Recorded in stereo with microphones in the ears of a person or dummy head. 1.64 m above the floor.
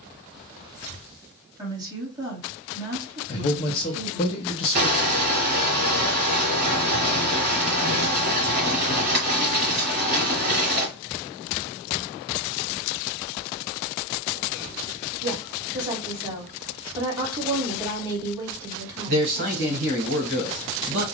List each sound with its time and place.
1.6 s a woman speaking: 25° right (ahead or behind), 1.4 m
3.3 s a man speaking: 35° left (ahead or behind), 0.5 m
4.8 s crushing: 30° right (ahead or behind), 1.7 m
15.2 s a woman speaking: 20° right (ahead or behind), 1.5 m
19.1 s a man speaking: 60° right (ahead or behind), 1.3 m